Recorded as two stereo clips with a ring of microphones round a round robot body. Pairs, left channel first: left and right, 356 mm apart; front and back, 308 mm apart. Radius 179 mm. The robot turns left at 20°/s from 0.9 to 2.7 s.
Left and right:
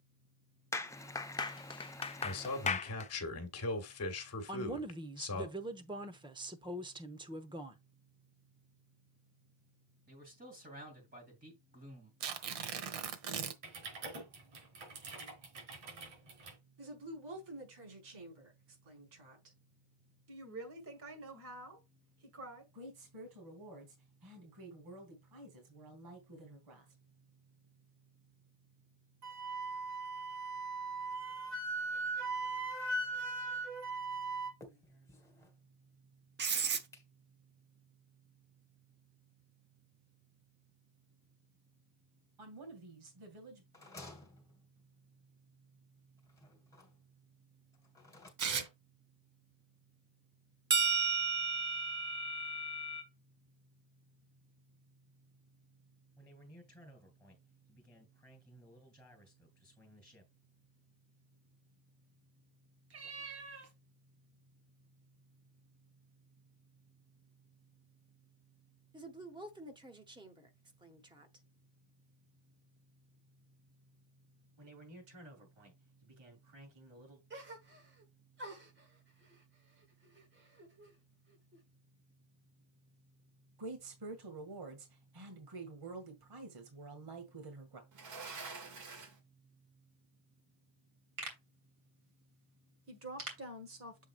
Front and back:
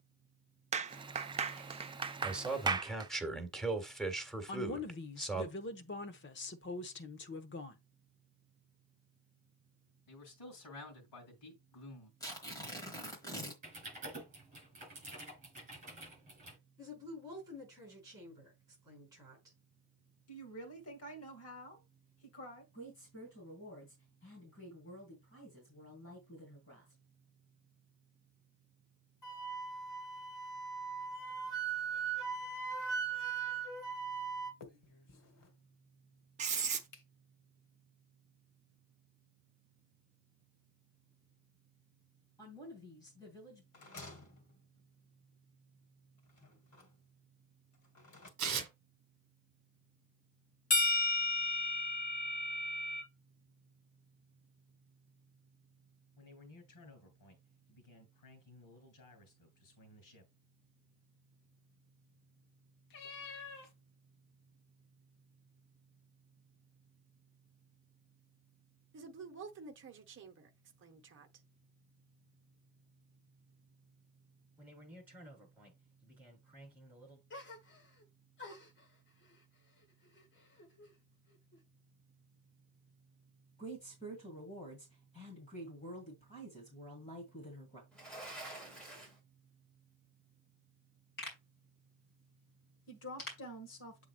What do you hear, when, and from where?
0.7 s a clap: 160° left, 0.5 m; by 3.1 s 125° left, 0.5 m
2.2 s a man speaking: 95° left, 1.6 m; by 5.5 s 90° left, 1.6 m
4.5 s a woman speaking: 20° right, 0.9 m
10.1 s a man speaking: 25° right, 2.5 m
12.2 s tearing paper: 80° right, 1.2 m
13.6 s typing on a keyboard: 110° right, 4.5 m
16.8 s a woman speaking: 100° right, 4.5 m
20.3 s a woman speaking: 40° right, 2.5 m
22.7 s a woman speaking: 55° right, 3 m
29.2 s a flute: 45° right, 1.8 m
34.6 s a finger snap: 10° left, 1.9 m
36.4 s writing: 125° right, 1.0 m
42.4 s a woman speaking: 80° right, 3 m
43.7 s a rattle: 10° left, 2 m
48.4 s tearing paper: 135° right, 1.9 m
50.7 s a bell: 50° right, 1.6 m
56.2 s a man speaking: 5° left, 3 m
62.9 s a cat meowing: 40° right, 2 m
68.9 s a woman speaking: 160° right, 1.0 m
74.6 s a man speaking: 95° right, 6.5 m
77.3 s a gasp: 40° right, 1.6 m
83.6 s a woman speaking: 70° right, 1.9 m
87.9 s a sliding door: 85° right, 1.8 m
91.2 s a pop: 60° right, 3 m
92.9 s a woman speaking: 45° right, 1.6 m